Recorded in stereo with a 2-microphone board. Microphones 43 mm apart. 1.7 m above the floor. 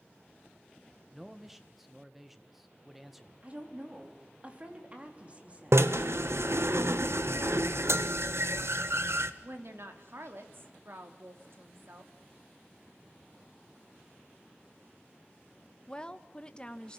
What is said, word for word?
No omissions nor evasions would answer me. I don't know. A friend of Aki's, he said. When they're not harlots, growled Wolf to himself. Well, put it down as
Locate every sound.
1.1 s a man speaking: 5° right (ahead or behind), 1.8 m
3.4 s a woman speaking: 30° right (ahead or behind), 3.5 m
5.7 s a drill: 75° right (ahead or behind), 1.3 m
9.4 s a woman speaking: 60° right (ahead or behind), 3 m
15.9 s a woman speaking: 20° left (ahead or behind), 1.4 m